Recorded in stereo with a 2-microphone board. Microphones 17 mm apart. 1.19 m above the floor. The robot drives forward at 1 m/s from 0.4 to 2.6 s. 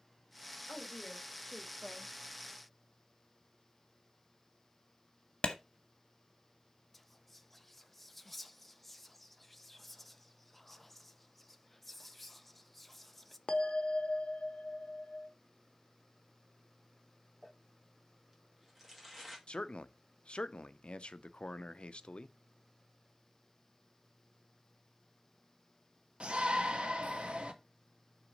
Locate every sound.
0.7 s a woman speaking: 10° left (ahead or behind), 2 m; by 2.1 s 25° left (ahead or behind), 0.7 m
5.4 s a clap: 65° left (ahead or behind), 0.9 m
6.9 s whispering: 5° left (ahead or behind), 0.5 m
13.5 s a bell: 60° left (ahead or behind), 0.7 m
17.4 s crumpling: 20° right (ahead or behind), 2 m
19.5 s a man speaking: 75° left (ahead or behind), 0.5 m
26.2 s a shout: 70° right (ahead or behind), 1.3 m